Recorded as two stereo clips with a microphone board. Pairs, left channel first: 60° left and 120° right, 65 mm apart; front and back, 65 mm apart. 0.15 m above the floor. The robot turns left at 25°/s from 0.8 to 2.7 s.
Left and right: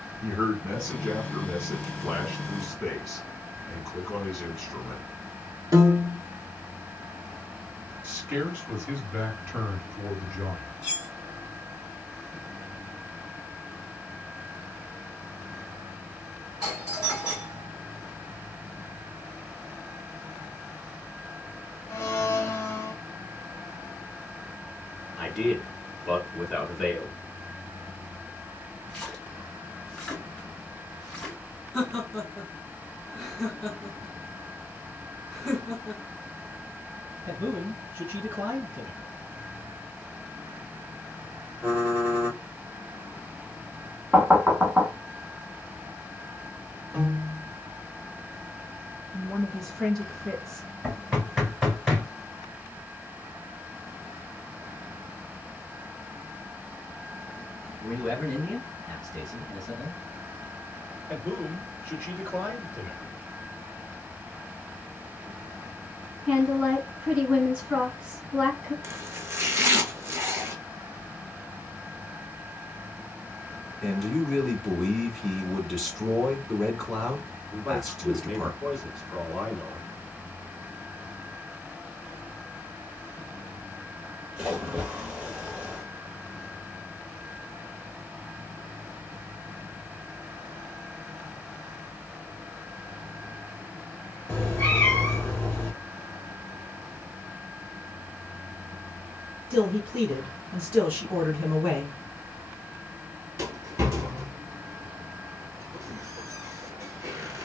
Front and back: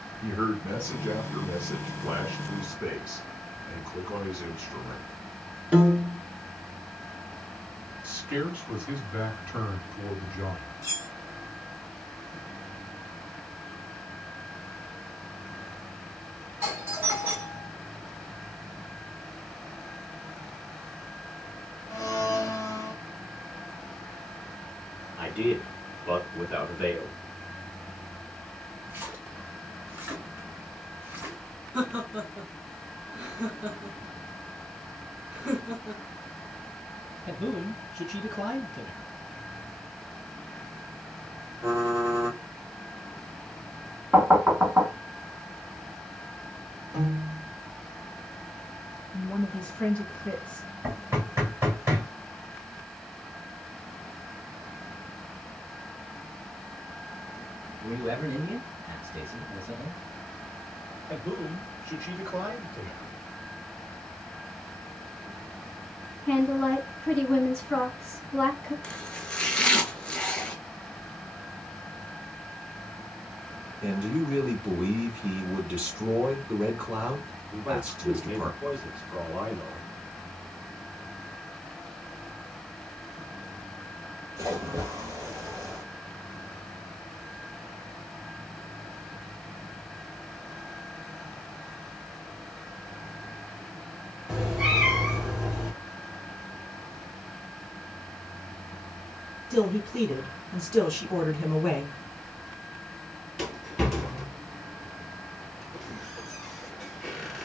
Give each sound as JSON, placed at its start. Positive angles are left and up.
{"t": 0.2, "sound": "a man speaking", "azimuth_deg": -170, "distance_m": 1.2}
{"t": 5.7, "sound": "a piano", "azimuth_deg": -115, "distance_m": 0.9}
{"t": 8.0, "sound": "a man speaking", "azimuth_deg": -130, "distance_m": 1.9}
{"t": 10.8, "sound": "cutlery clinking", "azimuth_deg": 175, "distance_m": 1.5}
{"t": 16.6, "sound": "a doorbell", "azimuth_deg": 155, "distance_m": 1.9}
{"t": 21.9, "sound": "a blender", "azimuth_deg": 20, "distance_m": 0.6}
{"t": 25.2, "sound": "a man speaking", "azimuth_deg": 175, "distance_m": 1.3}
{"t": 28.9, "sound": "a splash", "azimuth_deg": 145, "distance_m": 1.9}
{"t": 31.7, "sound": "laughter", "azimuth_deg": 145, "distance_m": 1.2}
{"t": 37.3, "sound": "a man speaking", "azimuth_deg": -95, "distance_m": 1.5}
{"t": 41.6, "sound": "typing on a keyboard", "azimuth_deg": 180, "distance_m": 2.0}
{"t": 44.1, "sound": "knocking", "azimuth_deg": 180, "distance_m": 0.8}
{"t": 46.9, "sound": "a piano", "azimuth_deg": 170, "distance_m": 1.3}
{"t": 49.1, "sound": "a woman speaking", "azimuth_deg": -5, "distance_m": 1.0}
{"t": 50.8, "sound": "knocking", "azimuth_deg": 150, "distance_m": 1.6}
{"t": 57.8, "sound": "a man speaking", "azimuth_deg": 145, "distance_m": 2.0}
{"t": 61.1, "sound": "a man speaking", "azimuth_deg": -175, "distance_m": 2.0}
{"t": 66.3, "sound": "a woman speaking", "azimuth_deg": -75, "distance_m": 1.4}
{"t": 68.8, "sound": "chopping", "azimuth_deg": -75, "distance_m": 0.6}
{"t": 73.8, "sound": "a man speaking", "azimuth_deg": 150, "distance_m": 1.1}
{"t": 77.5, "sound": "a man speaking", "azimuth_deg": 175, "distance_m": 1.1}
{"t": 84.4, "sound": "a splash", "azimuth_deg": 165, "distance_m": 1.3}
{"t": 94.3, "sound": "a cat meowing", "azimuth_deg": 110, "distance_m": 1.0}
{"t": 99.5, "sound": "a man speaking", "azimuth_deg": -90, "distance_m": 1.6}
{"t": 103.4, "sound": "a rattle", "azimuth_deg": -90, "distance_m": 0.8}